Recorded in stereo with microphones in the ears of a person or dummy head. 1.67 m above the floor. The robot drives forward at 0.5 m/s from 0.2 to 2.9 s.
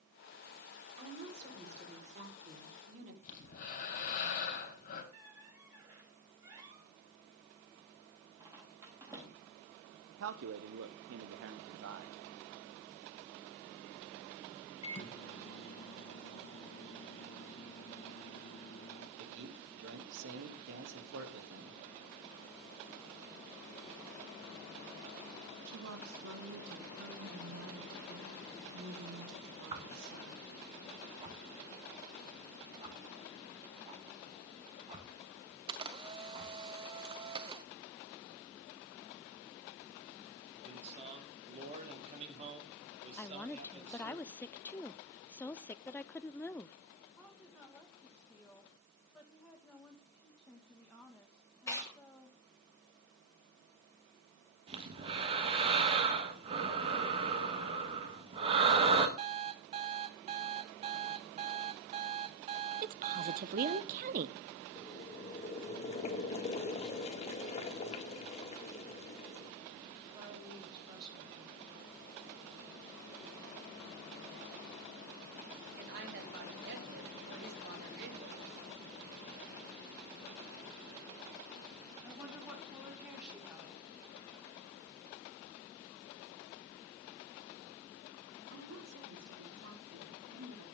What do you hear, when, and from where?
1.0 s a woman speaking: 35° right (ahead or behind), 5.5 m; by 3.1 s 40° right (ahead or behind), 4.5 m
3.2 s breathing: 50° left (ahead or behind), 3.5 m
5.1 s a squeak: 20° right (ahead or behind), 3.5 m
10.2 s a man speaking: 70° right (ahead or behind), 0.8 m
14.8 s a microwave: 40° left (ahead or behind), 1.5 m
19.2 s a man speaking: 70° right (ahead or behind), 3 m
25.6 s a woman speaking: 80° right, 2.5 m
29.7 s a whoosh: 30° right (ahead or behind), 1.2 m
35.7 s a camera shutter: 30° right (ahead or behind), 0.7 m
40.6 s a man speaking: 35° right (ahead or behind), 3 m
43.2 s a woman speaking: 15° left (ahead or behind), 0.5 m
47.2 s a woman speaking: centre (ahead or behind), 2 m
51.7 s tearing paper: 20° left (ahead or behind), 8.5 m
54.7 s breathing: 30° right (ahead or behind), 1.3 m
59.2 s an alarm clock: 35° right (ahead or behind), 1.1 m
62.8 s a woman speaking: 45° right (ahead or behind), 0.9 m
64.8 s boiling: 35° left (ahead or behind), 1.6 m
70.1 s a woman speaking: 25° right (ahead or behind), 7.5 m
75.8 s a woman speaking: 60° right (ahead or behind), 3.5 m
82.0 s a woman speaking: 5° right (ahead or behind), 3.5 m
88.5 s a woman speaking: 70° right (ahead or behind), 6 m